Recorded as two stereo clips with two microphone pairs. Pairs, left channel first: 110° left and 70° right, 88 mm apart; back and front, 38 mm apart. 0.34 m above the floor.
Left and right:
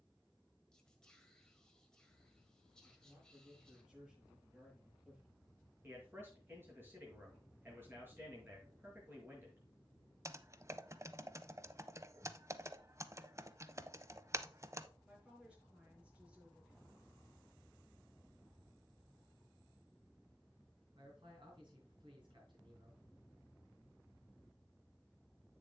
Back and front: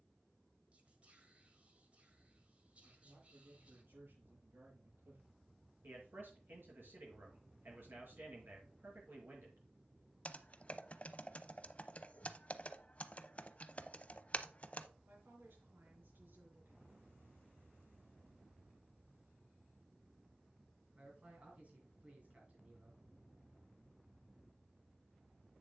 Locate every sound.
0.7 s whispering: 35° left, 2.0 m
2.8 s a man speaking: 15° left, 6.5 m
5.8 s a man speaking: 5° right, 6 m
10.2 s typing on a keyboard: 125° right, 0.5 m
15.0 s a woman speaking: 10° left, 5.5 m
20.9 s a man speaking: 45° right, 5.5 m